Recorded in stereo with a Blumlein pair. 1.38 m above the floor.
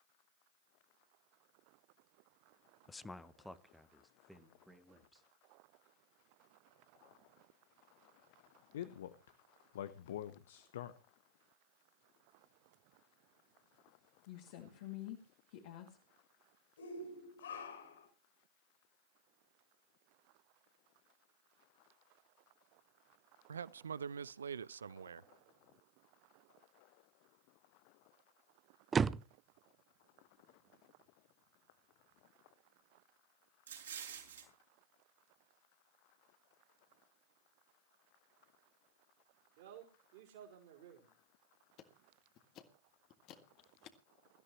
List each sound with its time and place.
2.9 s a man speaking: 15° left, 0.5 m; by 5.2 s 5° right, 3 m
8.7 s a man speaking: 60° left, 1.0 m
14.3 s a woman speaking: 50° left, 2.5 m
16.8 s a shout: 65° left, 6.5 m
23.5 s a man speaking: 70° right, 0.5 m
28.9 s a door slam: 20° right, 0.5 m
33.7 s an explosion: 65° right, 5.5 m
39.6 s a man speaking: 50° right, 4.5 m
41.8 s ticking: 35° left, 1.9 m